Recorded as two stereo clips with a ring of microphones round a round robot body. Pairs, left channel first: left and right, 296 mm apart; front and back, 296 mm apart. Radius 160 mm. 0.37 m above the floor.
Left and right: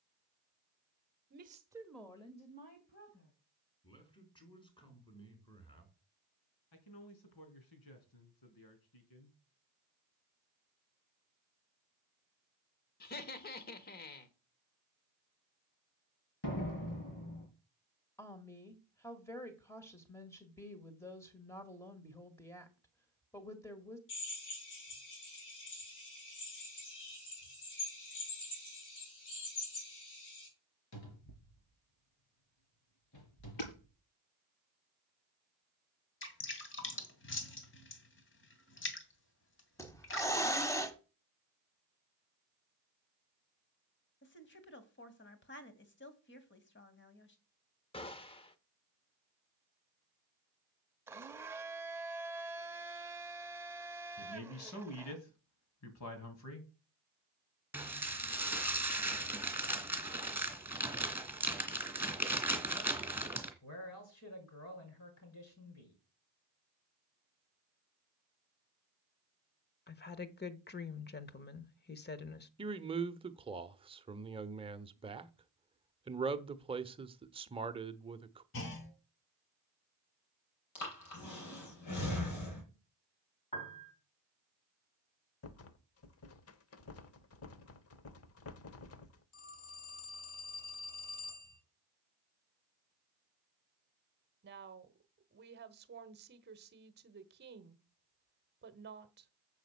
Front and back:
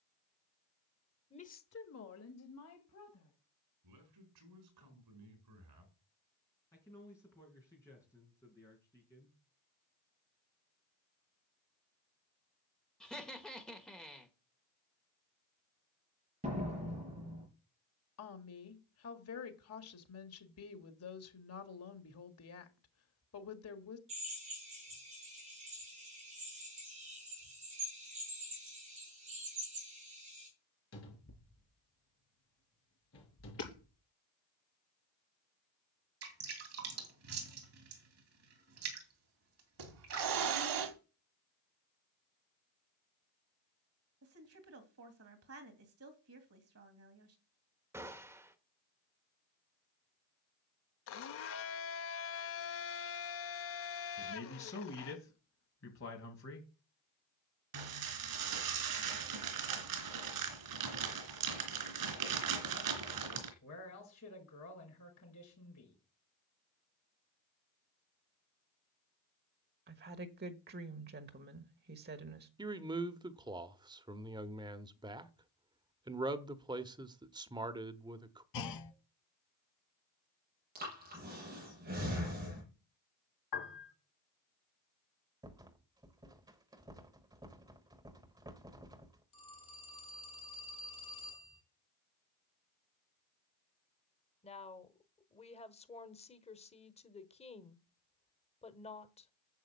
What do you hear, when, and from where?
1.3 s a woman speaking: 60° right, 1.2 m; by 3.3 s 40° left, 2.5 m
3.8 s a man speaking: 165° left, 5 m
6.7 s a man speaking: 80° left, 4 m
13.0 s laughter: 85° left, 1.1 m
16.4 s a door slam: 105° left, 6 m
18.2 s a woman speaking: 10° left, 1.7 m
24.1 s a drill: 110° left, 6.5 m
30.9 s a cupboard door: 50° left, 4.5 m
33.6 s hammering: 55° left, 6.5 m
36.2 s dripping: 135° left, 2.5 m
39.8 s a hiss: 170° left, 1.7 m
44.2 s a woman speaking: 140° left, 2.5 m
47.9 s a gunshot: 115° left, 0.8 m
51.1 s a blender: 10° right, 0.6 m
54.2 s a man speaking: 50° left, 2.5 m
57.7 s dishes clattering: 175° right, 3 m
63.6 s a man speaking: 45° left, 6 m
69.9 s a woman speaking: 135° left, 1.1 m
72.6 s a man speaking: 130° right, 0.8 m
78.5 s a clunk: 35° left, 1.4 m
80.8 s breathing: 115° left, 6.5 m
83.5 s a piano: 20° left, 2.5 m
85.4 s a rattle: 105° left, 0.9 m
89.3 s a phone ringing: 50° left, 7 m
94.4 s a woman speaking: 60° right, 1.1 m